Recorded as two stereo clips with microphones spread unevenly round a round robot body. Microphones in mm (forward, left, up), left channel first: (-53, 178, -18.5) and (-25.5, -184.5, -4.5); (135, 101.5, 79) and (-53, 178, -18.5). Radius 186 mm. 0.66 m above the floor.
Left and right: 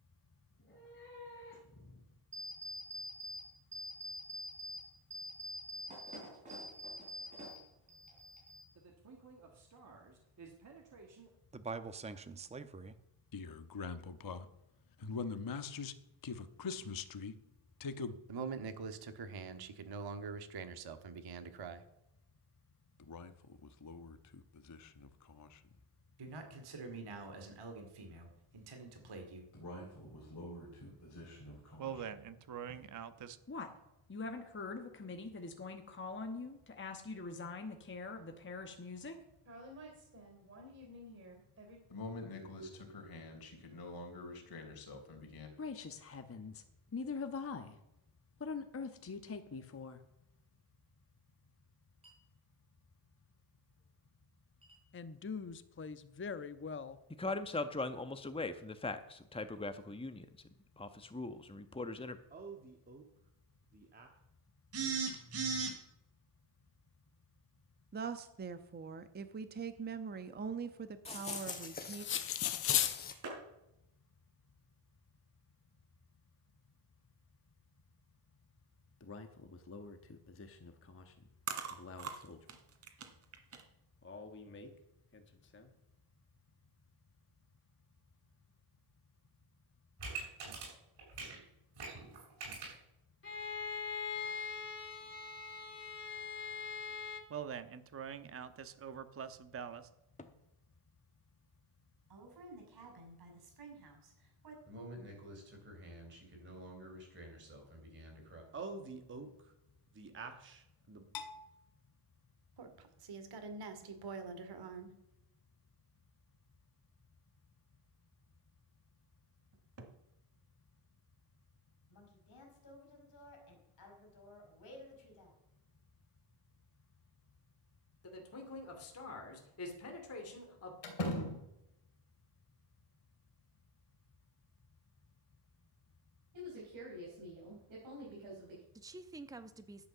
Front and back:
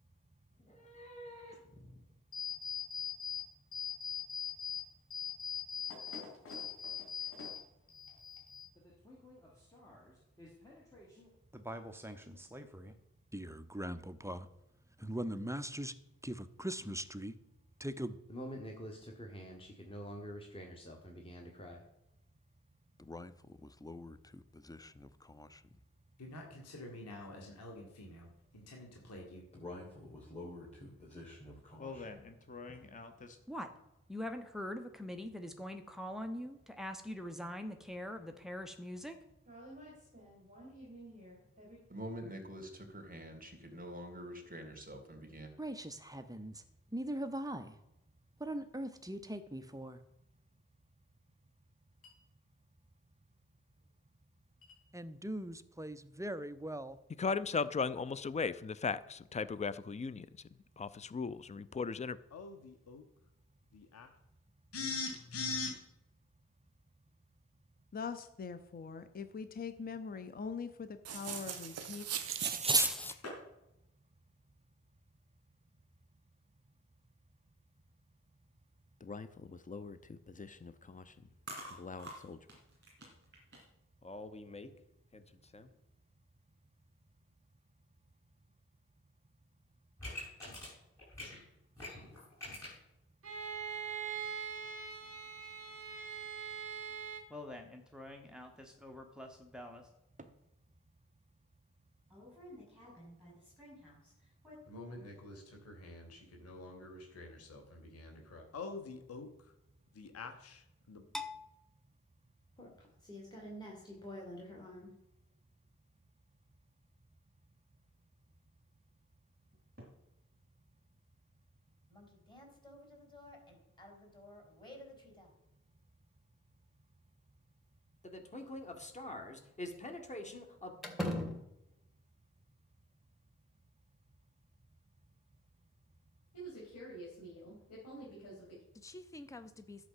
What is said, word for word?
The Bible sanctions slavery. Dear Grandpapa, and when the masters give a Christmas tree, take a... The moment Nicholas took her hand, she could no longer restrain herself and began to cry. The rifle was lowered to a position of caution. Do not consider me now as an elegant female, intended to plague you. The rifle was lowered to a position of caution. Well then, in throwing out this... What? You haven't heard of a committee that is going to call on you to ask you to resign the care of the parish music? Charlie might spend one evening here every... The moment Nicholas took her hand, she could no longer restrain herself and began... Gracious heavens, neither have I. What on earth do you take me for? And Dews plays very well. He caught himself drawing almost away from the facts of typographical unions and office rules and reporters' inter... Oh, the oak, the apple. Thus, therefore, if we take memory only for the power of repeat... The rifle was lowered to a position of caution, and allowed a soldier. All we make, answered Sam. Well then, in throwing out this overplus of ballast. Over in the cabin by the spring house, where... The moment Nicholas took her hand, she could no longer restrain herself and began to cry. Oh, the oak, the ash, and the... Poor Potsy has got a nasty boil under her arm. Monkey danced over to the door and out of the door, away to the treetop. The twinkling of stars is penetration of... It was a curious meal, if only because of the... Did she think I was to be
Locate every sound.
0.5 s a cat meowing: 30° left, 3.5 m; by 2.2 s 35° left, 4.5 m
2.3 s an alarm clock: 15° right, 3.5 m
8.8 s a man speaking: 120° right, 1.5 m
11.5 s a man speaking: 155° right, 0.7 m
13.3 s a man speaking: 105° left, 0.9 m
18.3 s a man speaking: 105° right, 1.2 m
23.0 s a man speaking: 75° left, 0.8 m
26.2 s a man speaking: 60° right, 2 m
29.5 s a man speaking: 45° left, 3 m
31.8 s a man speaking: 100° right, 0.7 m
33.5 s a woman speaking: 120° left, 1.0 m
39.5 s a woman speaking: 140° right, 3.5 m
41.9 s a man speaking: 120° left, 3 m
45.6 s a woman speaking: 130° left, 0.8 m
52.0 s a clink: 10° right, 3.5 m
54.9 s a woman speaking: 130° left, 0.6 m
57.1 s a man speaking: 60° left, 0.5 m
62.3 s a man speaking: 20° right, 1.0 m
64.7 s a phone buzzing: 30° right, 2.5 m
67.9 s a woman speaking: 75° right, 0.5 m
71.0 s running footsteps: 170° left, 2 m; by 73.1 s 30° left, 1.0 m
73.2 s a clap: 55° right, 6 m
79.0 s a man speaking: 50° left, 0.7 m
81.5 s chewing: 135° right, 1.7 m
84.0 s a man speaking: 60° left, 1.3 m
90.0 s a pop: 105° right, 7.5 m
93.2 s a violin: 155° left, 2.5 m
97.3 s a man speaking: 135° right, 0.9 m
100.2 s a cupboard door: 160° left, 0.9 m
102.1 s a woman speaking: 115° right, 6 m
104.7 s a man speaking: 25° right, 3.5 m
108.5 s a man speaking: 35° right, 1.3 m
111.2 s a bell: 85° left, 1.2 m
112.6 s a woman speaking: 105° right, 2.0 m
119.5 s a cupboard door: 135° right, 1.5 m
121.9 s a woman speaking: 50° left, 4.5 m
128.0 s a man speaking: 45° left, 2.5 m
130.8 s a door slam: 75° left, 2.5 m
136.3 s a woman speaking: 40° right, 4 m
138.8 s a woman speaking: 155° right, 0.5 m